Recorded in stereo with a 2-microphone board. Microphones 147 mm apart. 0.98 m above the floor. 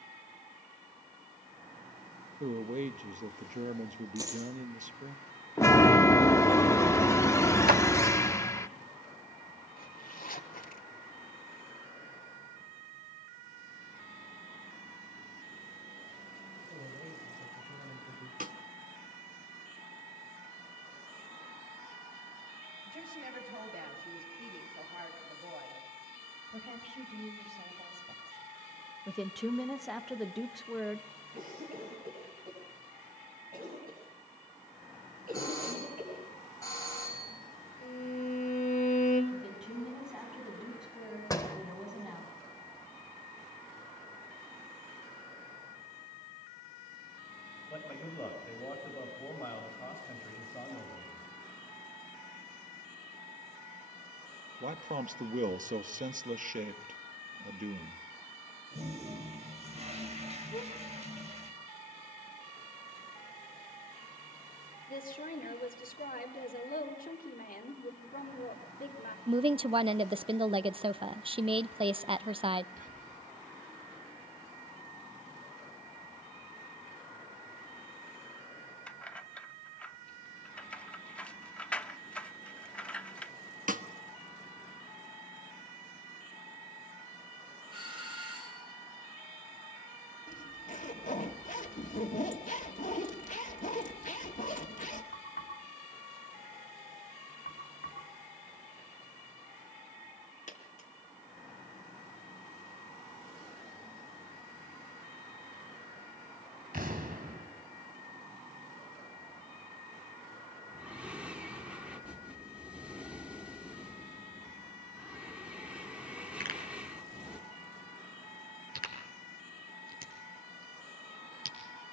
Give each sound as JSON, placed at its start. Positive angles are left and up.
{"t": 2.4, "sound": "a man speaking", "side_deg": -55, "distance_m": 1.0}
{"t": 4.2, "sound": "a dropped coin", "side_deg": -25, "distance_m": 4.5}
{"t": 5.6, "sound": "a chime", "side_deg": 20, "distance_m": 1.0}
{"t": 7.7, "sound": "a clap", "side_deg": -85, "distance_m": 1.4}
{"t": 9.8, "sound": "a zipper", "side_deg": 75, "distance_m": 1.8}
{"t": 16.7, "sound": "a man speaking", "side_deg": -60, "distance_m": 4.5}
{"t": 18.4, "sound": "a snare drum", "side_deg": -65, "distance_m": 1.5}
{"t": 22.9, "sound": "a woman speaking", "side_deg": -75, "distance_m": 6.5}
{"t": 26.5, "sound": "a woman speaking", "side_deg": -50, "distance_m": 4.0}
{"t": 29.1, "sound": "a woman speaking", "side_deg": 0, "distance_m": 0.9}
{"t": 31.3, "sound": "a cough", "side_deg": -75, "distance_m": 6.0}
{"t": 35.3, "sound": "a doorbell", "side_deg": 25, "distance_m": 9.5}
{"t": 37.8, "sound": "a violin", "side_deg": 60, "distance_m": 4.5}
{"t": 39.3, "sound": "a woman speaking", "side_deg": -5, "distance_m": 6.5}
{"t": 41.3, "sound": "a door slam", "side_deg": 25, "distance_m": 2.5}
{"t": 47.7, "sound": "a man speaking", "side_deg": 15, "distance_m": 4.5}
{"t": 54.6, "sound": "a man speaking", "side_deg": -65, "distance_m": 1.0}
{"t": 58.7, "sound": "a toilet flushing", "side_deg": -50, "distance_m": 4.5}
{"t": 60.5, "sound": "a gasp", "side_deg": 45, "distance_m": 4.5}
{"t": 64.9, "sound": "a woman speaking", "side_deg": 70, "distance_m": 3.0}
{"t": 69.3, "sound": "a woman speaking", "side_deg": -40, "distance_m": 0.5}
{"t": 72.8, "sound": "whispering", "side_deg": -65, "distance_m": 7.0}
{"t": 78.9, "sound": "keys jangling", "side_deg": 10, "distance_m": 1.0}
{"t": 83.7, "sound": "a snare drum", "side_deg": -65, "distance_m": 1.3}
{"t": 87.7, "sound": "a doorbell", "side_deg": -35, "distance_m": 5.0}
{"t": 90.3, "sound": "a zipper", "side_deg": 60, "distance_m": 1.9}
{"t": 95.1, "sound": "knocking", "side_deg": 65, "distance_m": 4.5}
{"t": 100.5, "sound": "a dropped coin", "side_deg": 55, "distance_m": 3.5}
{"t": 106.7, "sound": "an explosion", "side_deg": -75, "distance_m": 2.5}
{"t": 110.7, "sound": "breathing", "side_deg": -10, "distance_m": 1.8}
{"t": 116.4, "sound": "a pop", "side_deg": -80, "distance_m": 5.0}